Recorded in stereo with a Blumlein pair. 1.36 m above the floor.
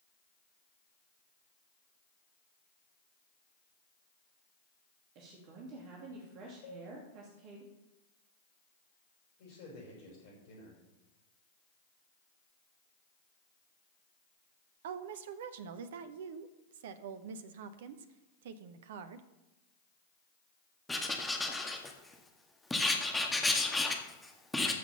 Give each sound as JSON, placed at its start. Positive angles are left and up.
{"t": 5.2, "sound": "a woman speaking", "azimuth_deg": -40, "distance_m": 2.5}
{"t": 6.6, "sound": "a cowbell", "azimuth_deg": 45, "distance_m": 4.0}
{"t": 9.4, "sound": "a man speaking", "azimuth_deg": 50, "distance_m": 6.5}
{"t": 14.8, "sound": "a woman speaking", "azimuth_deg": -55, "distance_m": 0.9}
{"t": 20.9, "sound": "writing", "azimuth_deg": 5, "distance_m": 1.8}